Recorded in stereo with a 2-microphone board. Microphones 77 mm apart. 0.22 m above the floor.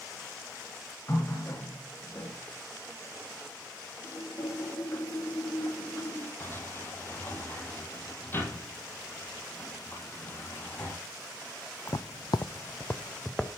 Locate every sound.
1.1 s a running tap: 35° left (ahead or behind), 2.5 m
6.4 s a sliding door: 30° left (ahead or behind), 2.5 m
11.9 s footsteps: 55° left (ahead or behind), 0.7 m; by 13.6 s centre (ahead or behind), 1.4 m